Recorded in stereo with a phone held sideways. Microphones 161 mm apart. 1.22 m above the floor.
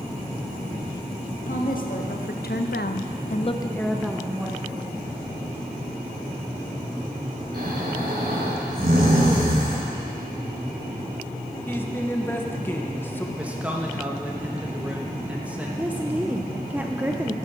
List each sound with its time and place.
1.5 s a woman speaking: 60° left (ahead or behind), 1.9 m; by 5.0 s 20° right (ahead or behind), 1.7 m
7.5 s snoring: 75° right (ahead or behind), 4.5 m
11.7 s a man speaking: 15° left (ahead or behind), 1.3 m
13.4 s a man speaking: 10° right (ahead or behind), 1.1 m
15.8 s a woman speaking: 10° right (ahead or behind), 0.7 m